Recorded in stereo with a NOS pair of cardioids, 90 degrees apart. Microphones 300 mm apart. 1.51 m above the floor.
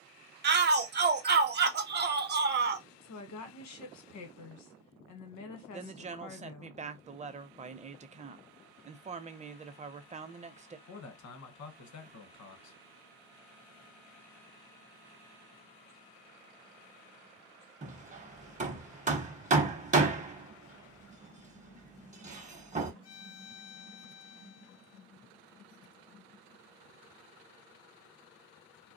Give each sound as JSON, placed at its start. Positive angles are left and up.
{"t": 0.4, "sound": "a shout", "azimuth_deg": -35, "distance_m": 0.7}
{"t": 3.0, "sound": "a woman speaking", "azimuth_deg": 65, "distance_m": 0.9}
{"t": 5.7, "sound": "a woman speaking", "azimuth_deg": -25, "distance_m": 0.5}
{"t": 10.9, "sound": "a man speaking", "azimuth_deg": 70, "distance_m": 1.0}
{"t": 17.8, "sound": "hammering", "azimuth_deg": -25, "distance_m": 0.7}
{"t": 23.0, "sound": "a violin", "azimuth_deg": 55, "distance_m": 0.5}